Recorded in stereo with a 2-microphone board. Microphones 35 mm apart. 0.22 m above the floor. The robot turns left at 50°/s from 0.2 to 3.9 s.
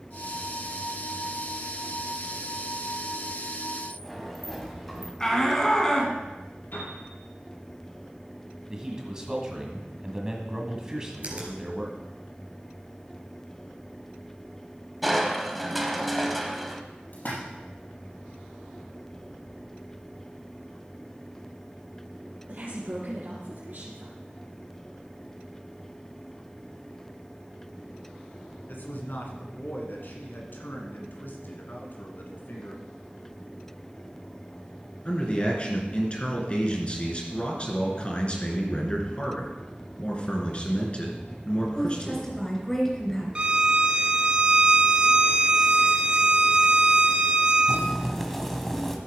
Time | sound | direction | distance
3.9 | a sliding door | 5° left (ahead or behind) | 1.8 m
5.2 | a shout | 15° left (ahead or behind) | 1.9 m
6.7 | a piano | 65° left (ahead or behind) | 6 m
8.7 | a man speaking | 15° right (ahead or behind) | 1.8 m
11.2 | a finger snap | 35° right (ahead or behind) | 3.5 m
15.0 | crushing | centre (ahead or behind) | 1.0 m
17.1 | a splash | 60° left (ahead or behind) | 4 m
22.5 | a woman speaking | 50° right (ahead or behind) | 3 m
28.7 | a man speaking | 60° left (ahead or behind) | 1.9 m
35.0 | a man speaking | 35° left (ahead or behind) | 2.5 m
41.8 | a woman speaking | 15° left (ahead or behind) | 3 m
43.4 | a violin | 30° right (ahead or behind) | 0.6 m
47.7 | boiling | 5° left (ahead or behind) | 1.3 m